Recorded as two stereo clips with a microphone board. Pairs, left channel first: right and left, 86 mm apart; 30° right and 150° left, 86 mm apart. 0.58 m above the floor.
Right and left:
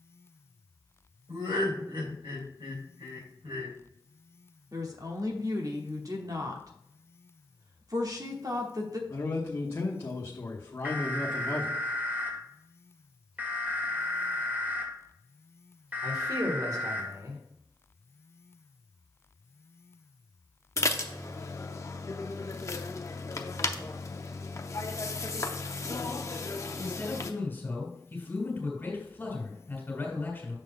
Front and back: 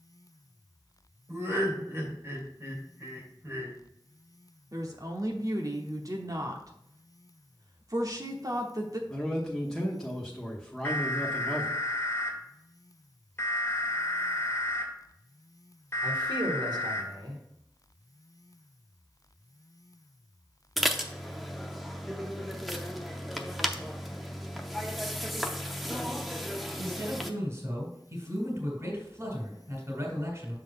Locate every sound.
1.3 s laughter: 95° left, 2.5 m
4.7 s a woman speaking: 120° left, 0.9 m
9.1 s a man speaking: 120° right, 1.0 m
10.8 s an alarm: 25° left, 1.7 m
16.0 s a man speaking: 125° left, 1.9 m
20.8 s dishes clattering: 125° right, 0.6 m
26.8 s a man speaking: 155° right, 2.5 m